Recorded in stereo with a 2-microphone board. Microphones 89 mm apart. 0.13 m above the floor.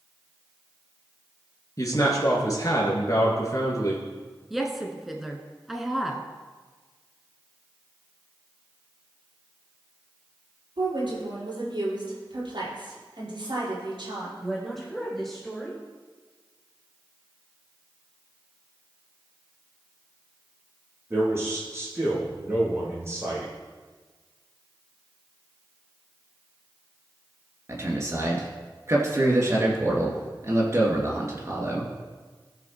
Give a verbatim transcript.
He snatched off his hat and bowed profoundly. "Yes," said the fiddler, "I have." Poor Winterbourne was amused, perplexed, and decidedly charmed. You had not heard this story? There was still no one in sight. I turned aside, crept through the shuttered portal, and looked over the haunted hollow.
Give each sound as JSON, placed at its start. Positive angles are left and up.
{"t": 1.8, "sound": "a man speaking", "side_deg": 45, "distance_m": 2.5}
{"t": 4.5, "sound": "a woman speaking", "side_deg": -5, "distance_m": 1.4}
{"t": 10.8, "sound": "a woman speaking", "side_deg": -65, "distance_m": 4.5}
{"t": 14.4, "sound": "a woman speaking", "side_deg": 0, "distance_m": 5.0}
{"t": 21.1, "sound": "a man speaking", "side_deg": -30, "distance_m": 4.5}
{"t": 27.7, "sound": "a man speaking", "side_deg": -35, "distance_m": 2.5}